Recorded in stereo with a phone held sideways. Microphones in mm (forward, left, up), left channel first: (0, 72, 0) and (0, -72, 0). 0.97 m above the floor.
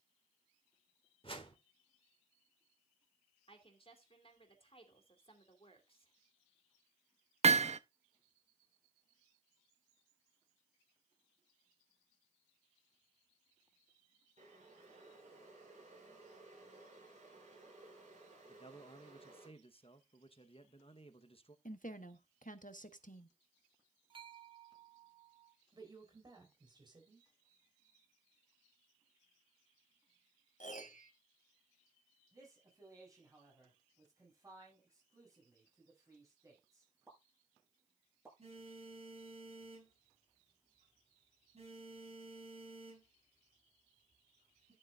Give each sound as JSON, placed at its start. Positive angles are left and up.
{"t": 1.2, "sound": "a whoosh", "side_deg": 40, "distance_m": 1.4}
{"t": 3.5, "sound": "a woman speaking", "side_deg": 45, "distance_m": 2.5}
{"t": 7.4, "sound": "hammering", "side_deg": -55, "distance_m": 0.5}
{"t": 14.4, "sound": "boiling", "side_deg": -60, "distance_m": 4.5}
{"t": 18.5, "sound": "a man speaking", "side_deg": 45, "distance_m": 1.1}
{"t": 21.6, "sound": "a woman speaking", "side_deg": 75, "distance_m": 1.0}
{"t": 24.1, "sound": "a bell", "side_deg": -35, "distance_m": 1.1}
{"t": 25.7, "sound": "a woman speaking", "side_deg": -35, "distance_m": 4.0}
{"t": 30.6, "sound": "a piano", "side_deg": 75, "distance_m": 2.5}
{"t": 32.3, "sound": "a man speaking", "side_deg": -25, "distance_m": 8.0}
{"t": 37.1, "sound": "a pop", "side_deg": -15, "distance_m": 8.0}
{"t": 38.4, "sound": "a phone buzzing", "side_deg": -50, "distance_m": 5.0}